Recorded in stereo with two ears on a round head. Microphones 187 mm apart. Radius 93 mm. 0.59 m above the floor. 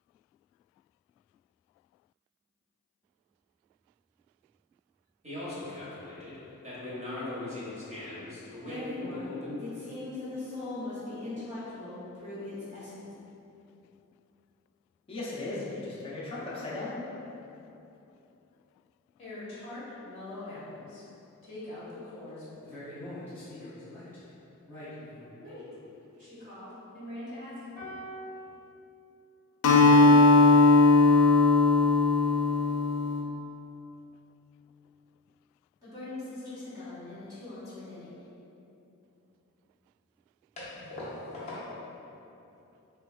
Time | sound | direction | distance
5.2 | a man speaking | 30° right (ahead or behind) | 0.8 m
8.7 | a woman speaking | 30° right (ahead or behind) | 0.6 m
15.1 | a man speaking | 25° left (ahead or behind) | 0.6 m
19.2 | a woman speaking | 25° left (ahead or behind) | 1.2 m
22.6 | a man speaking | 10° left (ahead or behind) | 0.7 m
25.4 | a woman speaking | 35° right (ahead or behind) | 1.5 m
27.8 | a piano | 5° left (ahead or behind) | 1.7 m
29.6 | a guitar | 70° left (ahead or behind) | 0.6 m
35.8 | a woman speaking | 15° right (ahead or behind) | 1.2 m
40.6 | a toilet flushing | 30° left (ahead or behind) | 0.8 m